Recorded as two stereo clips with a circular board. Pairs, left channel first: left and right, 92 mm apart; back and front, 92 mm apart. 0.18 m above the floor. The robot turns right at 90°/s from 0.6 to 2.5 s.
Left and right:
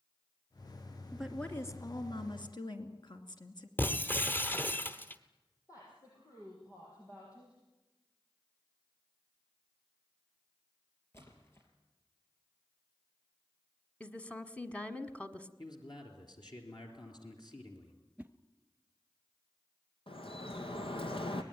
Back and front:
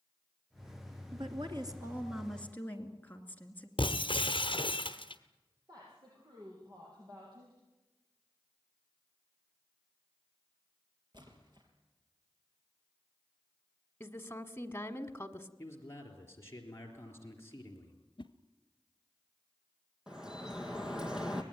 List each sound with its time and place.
1.1 s a woman speaking: 15° right, 2.5 m; by 3.7 s 110° left, 2.5 m
3.8 s breaking glass: 160° left, 1.1 m
5.7 s a woman speaking: 40° left, 7 m
11.1 s a splash: 30° left, 4 m
14.0 s a woman speaking: 150° left, 1.4 m
15.6 s a man speaking: 120° left, 4 m
18.2 s a whoosh: 165° right, 0.8 m
20.1 s dripping: 80° left, 2 m